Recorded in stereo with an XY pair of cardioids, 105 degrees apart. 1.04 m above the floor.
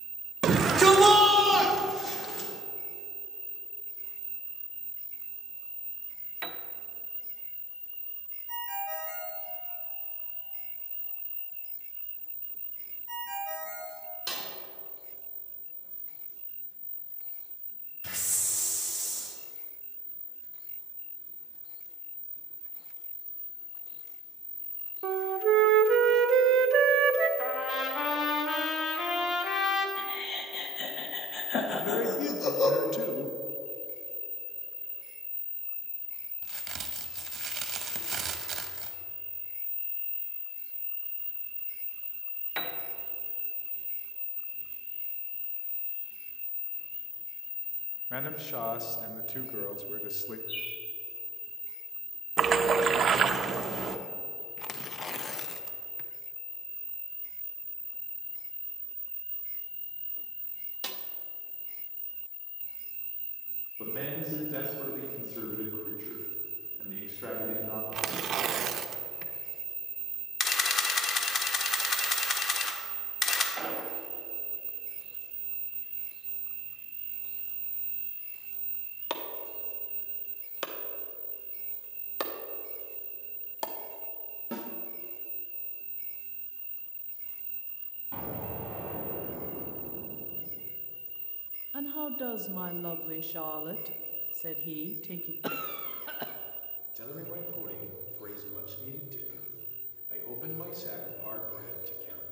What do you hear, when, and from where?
0.4 s a shout: 55° right, 0.9 m; by 2.5 s 35° left, 2.5 m
6.4 s a piano: 35° right, 0.8 m
8.5 s a ringtone: 50° left, 2.5 m
14.3 s a snare drum: straight ahead, 4 m
18.0 s a hiss: 10° left, 2.5 m
25.0 s a flute: 65° right, 0.7 m
27.4 s a trumpet: 55° left, 1.4 m
30.0 s laughter: 55° left, 1.7 m
31.7 s a man speaking: 65° left, 1.1 m
36.4 s a crack: 55° right, 1.0 m
42.6 s a piano: 25° left, 1.1 m
48.1 s a man speaking: 45° left, 1.0 m
50.5 s a bird: 60° left, 2.5 m
52.4 s a splash: 45° right, 0.7 m
54.6 s tearing paper: 40° left, 0.7 m
60.8 s a snare drum: 10° right, 0.9 m
63.8 s a man speaking: 15° left, 2.5 m
67.9 s tearing paper: 60° right, 0.7 m
70.4 s a camera shutter: 50° left, 1.3 m
73.6 s an explosion: 20° right, 1.9 m
79.1 s chopping: 50° left, 1.0 m
84.5 s a snare drum: 15° right, 1.7 m
88.1 s an explosion: 15° right, 3 m
91.7 s a woman speaking: 25° right, 0.7 m
95.4 s a cough: straight ahead, 0.7 m
97.0 s a man speaking: 65° left, 2 m